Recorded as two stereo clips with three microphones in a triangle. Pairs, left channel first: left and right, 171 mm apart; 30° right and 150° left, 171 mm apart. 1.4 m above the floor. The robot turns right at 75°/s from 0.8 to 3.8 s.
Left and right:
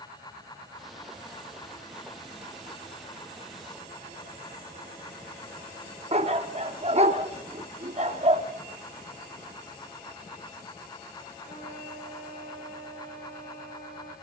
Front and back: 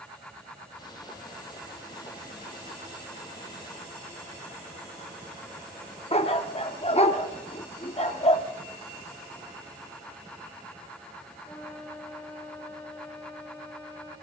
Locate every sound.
6.1 s a dog barking: 60° right, 1.1 m
11.4 s a flute: 50° left, 5 m